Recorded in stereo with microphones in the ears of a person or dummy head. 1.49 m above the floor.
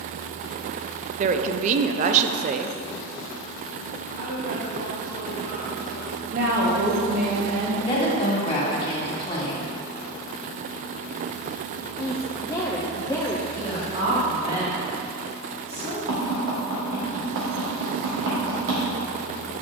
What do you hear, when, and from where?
1.2 s a woman speaking: 30° right (ahead or behind), 0.5 m
4.2 s a woman speaking: 55° right (ahead or behind), 2 m
6.3 s a woman speaking: 40° right (ahead or behind), 0.9 m
7.9 s a woman speaking: 35° left (ahead or behind), 2.0 m
12.0 s a woman speaking: 20° left (ahead or behind), 0.6 m
13.6 s a woman speaking: 35° right (ahead or behind), 2 m
16.1 s tapping: 60° right (ahead or behind), 1.5 m